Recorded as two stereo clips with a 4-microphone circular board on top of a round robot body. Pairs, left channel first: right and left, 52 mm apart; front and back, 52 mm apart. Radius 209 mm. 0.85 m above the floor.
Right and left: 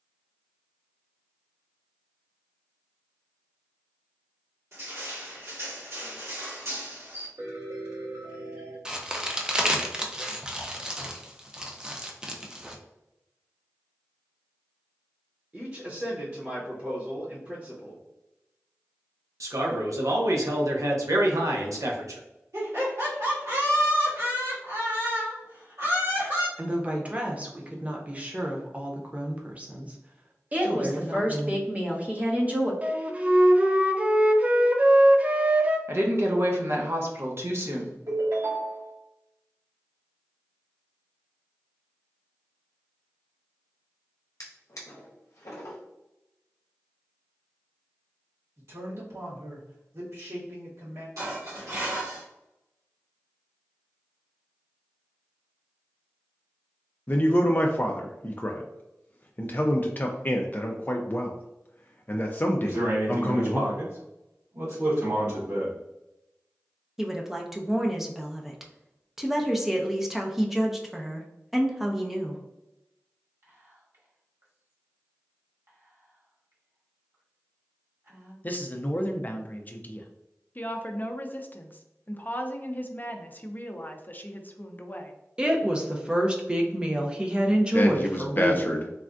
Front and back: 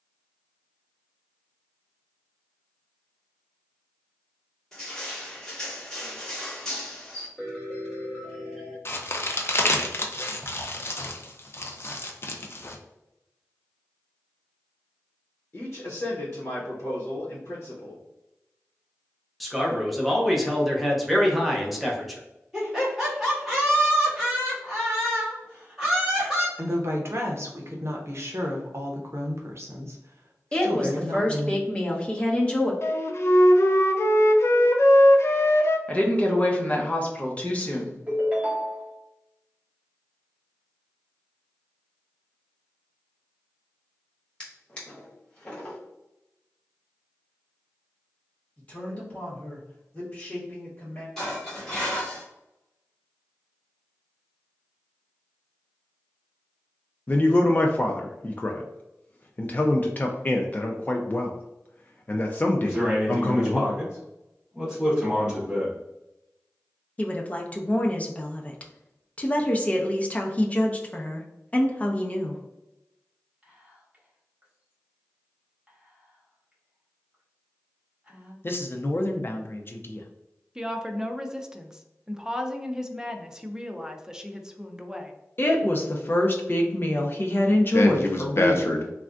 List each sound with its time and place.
4.7 s crushing: 75° left, 1.7 m
7.4 s a piano: 80° left, 1.3 m
8.8 s a crack: 20° left, 0.7 m
15.5 s a man speaking: 40° left, 1.1 m
19.4 s a man speaking: 90° left, 0.8 m
22.5 s laughter: 90° left, 1.9 m
26.6 s a woman speaking: 150° left, 0.8 m
30.5 s a woman speaking: 55° left, 1.0 m
32.8 s a flute: 30° left, 0.5 m
35.9 s a woman speaking: 60° left, 1.0 m
38.1 s a ringtone: 110° left, 0.9 m
44.4 s a drawer: 70° right, 0.6 m
48.6 s a man speaking: 65° left, 1.8 m
51.2 s dishes clattering: 80° left, 1.7 m
57.1 s a man speaking: 45° right, 0.5 m
62.6 s a man speaking: 100° left, 1.4 m
67.0 s a woman speaking: 10° left, 0.8 m
73.4 s whispering: 110° left, 1.7 m
78.4 s a man speaking: 40° right, 0.6 m
80.5 s a woman speaking: 110° right, 0.6 m
85.4 s a woman speaking: 25° left, 0.7 m
87.7 s a man speaking: 40° right, 0.6 m